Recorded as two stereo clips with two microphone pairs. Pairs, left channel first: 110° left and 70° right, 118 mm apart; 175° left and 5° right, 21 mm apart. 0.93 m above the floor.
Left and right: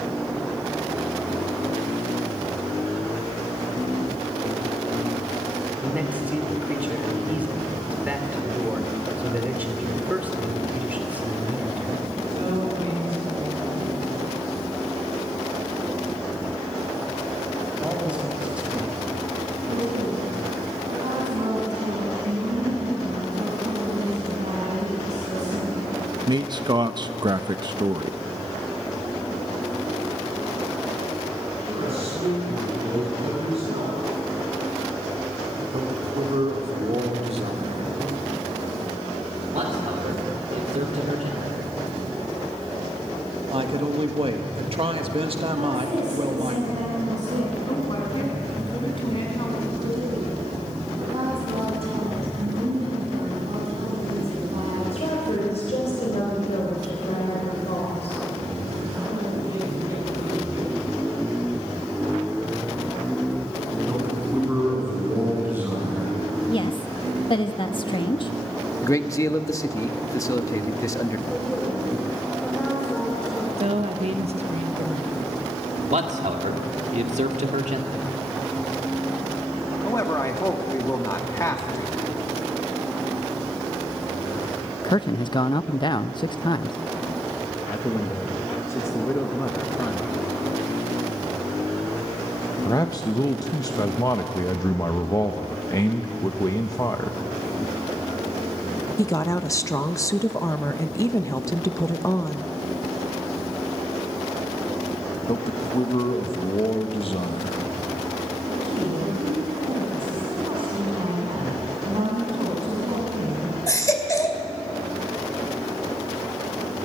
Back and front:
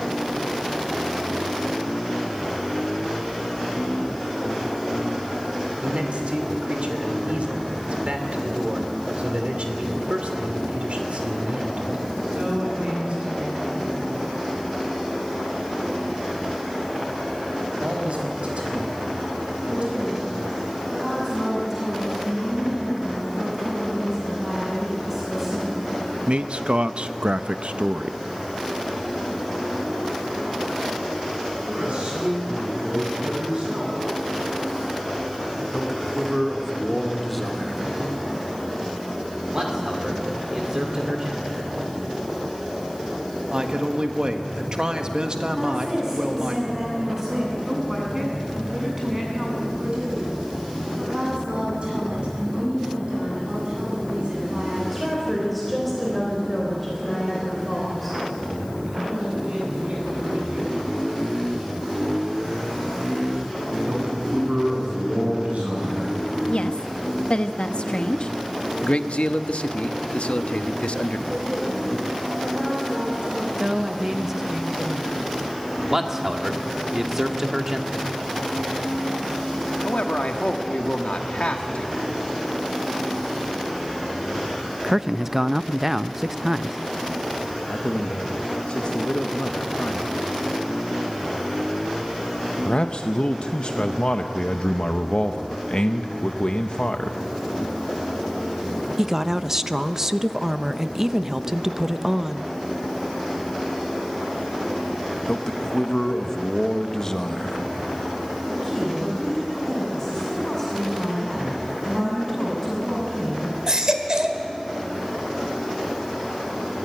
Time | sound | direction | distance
5.8 | a man speaking | 5° left | 2.5 m
12.3 | a woman speaking | 35° right | 8.5 m
17.7 | a man speaking | 10° left | 5.5 m
19.7 | a woman speaking | 80° right | 6 m
26.3 | a man speaking | 25° right | 0.6 m
31.6 | a man speaking | 40° right | 9 m
35.7 | a man speaking | 95° right | 3 m
39.5 | a man speaking | 65° right | 2.5 m
43.5 | a man speaking | 45° right | 1.6 m
45.5 | a woman speaking | 75° right | 6.5 m
47.5 | a woman speaking | 65° left | 7 m
49.8 | a woman speaking | 35° right | 9 m
54.9 | a woman speaking | 85° left | 4 m
58.8 | a man speaking | 10° right | 9.5 m
63.9 | a man speaking | straight ahead | 9.5 m
66.5 | a woman speaking | 150° left | 1.2 m
68.8 | a man speaking | 170° left | 1.0 m
71.3 | a woman speaking | 30° left | 3.5 m
73.6 | a woman speaking | 70° right | 1.0 m
75.9 | a man speaking | 75° right | 1.7 m
79.8 | a man speaking | 170° left | 1.8 m
84.8 | a man speaking | 65° left | 0.5 m
87.7 | a man speaking | 175° left | 1.0 m
92.7 | a man speaking | 160° left | 0.7 m
99.0 | a woman speaking | 55° left | 0.7 m
105.3 | a man speaking | 115° left | 1.3 m
108.5 | a woman speaking | 110° right | 6 m
113.7 | a baby crying | 50° left | 1.8 m